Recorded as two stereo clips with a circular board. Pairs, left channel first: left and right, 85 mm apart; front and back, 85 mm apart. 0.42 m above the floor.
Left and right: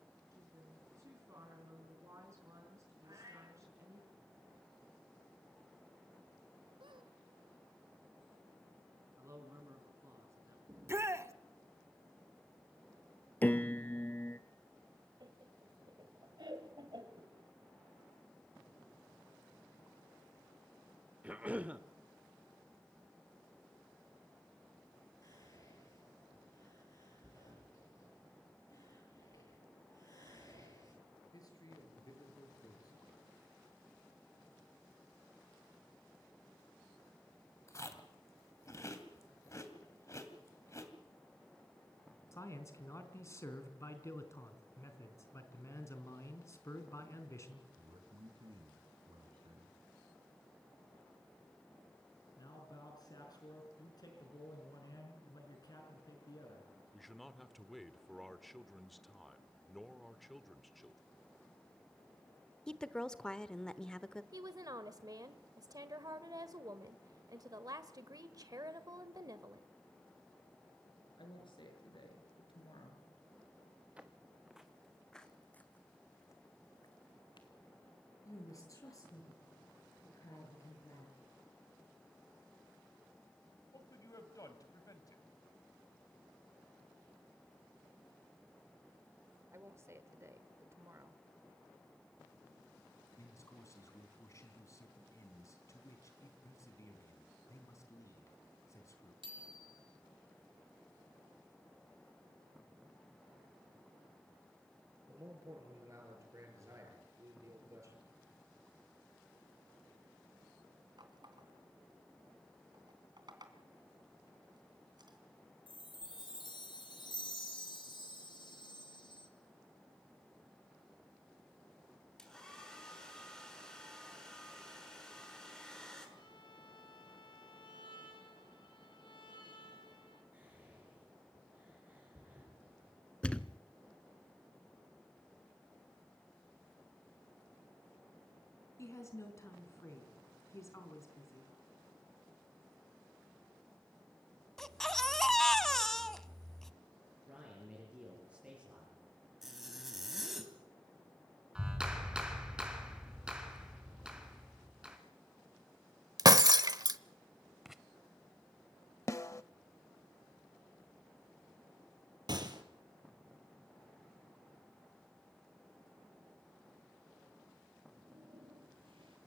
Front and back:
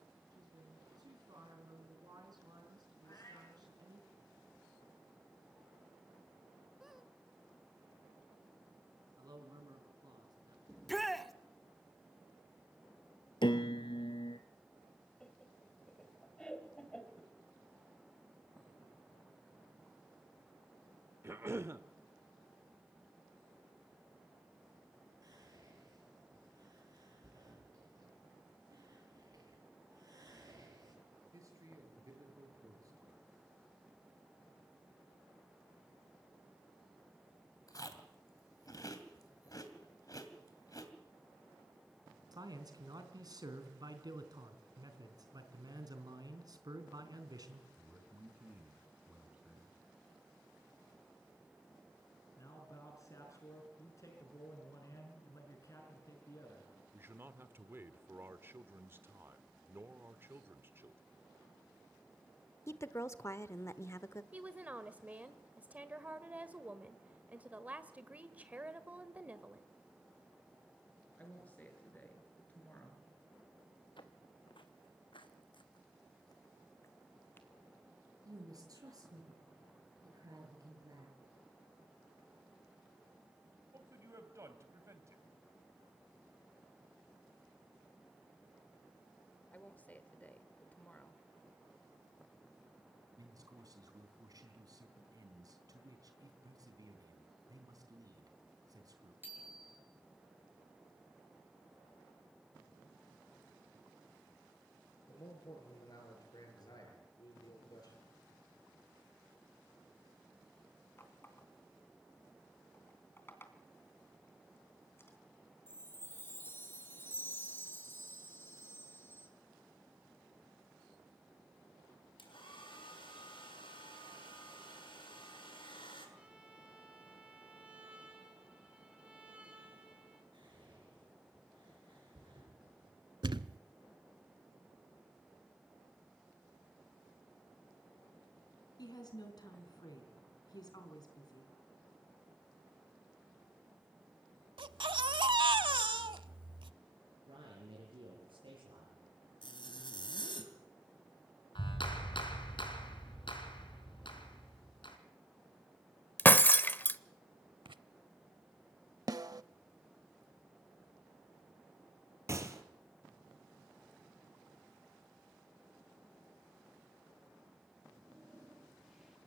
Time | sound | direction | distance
0.3 | a woman speaking | 145° right | 4.5 m
3.0 | a cat meowing | 50° right | 6.5 m
6.8 | a squeak | 95° right | 1.2 m
9.2 | a man speaking | 145° right | 5.5 m
10.7 | a shout | 85° right | 0.9 m
13.4 | a piano | 20° left | 1.3 m
15.2 | laughter | 75° right | 2 m
21.2 | a cough | 150° right | 0.9 m
25.2 | whispering | 135° left | 10 m
31.3 | a man speaking | 130° left | 7 m
37.7 | chewing | 40° left | 2.5 m
42.3 | a man speaking | 145° left | 3.5 m
47.8 | a man speaking | 105° right | 5.5 m
52.4 | a man speaking | 50° left | 5 m
56.9 | a man speaking | straight behind | 1.2 m
62.7 | a woman speaking | 15° left | 1.0 m
64.3 | a woman speaking | 110° right | 1.5 m
71.2 | a woman speaking | 70° left | 6 m
74.0 | footsteps | 15° right | 2 m
78.2 | a woman speaking | 140° left | 8 m
83.7 | a man speaking | 130° left | 3 m
89.5 | a woman speaking | 60° right | 1.5 m
93.1 | a man speaking | 140° left | 3.5 m
99.2 | a bicycle bell | 115° right | 5 m
105.1 | a man speaking | 35° right | 8 m
111.0 | a running tap | 60° right | 3 m
115.7 | a chime | 65° left | 3.5 m
122.2 | a hair dryer | 5° left | 6.5 m
126.2 | a violin | 105° left | 4.5 m
130.3 | whispering | 160° right | 7.5 m
133.2 | a thud | 165° left | 0.7 m
138.8 | a woman speaking | 35° left | 4.5 m
144.6 | a baby crying | 175° left | 0.8 m
147.3 | a man speaking | 165° right | 6.5 m
149.4 | a zipper | 5° right | 3 m
151.6 | a clap | 10° right | 3.5 m
156.2 | breaking glass | 60° right | 0.8 m
157.7 | writing | 175° right | 0.7 m
159.1 | a snare drum | 140° left | 0.6 m
162.3 | a gunshot | 125° right | 2 m
167.9 | a toilet flushing | 95° right | 7 m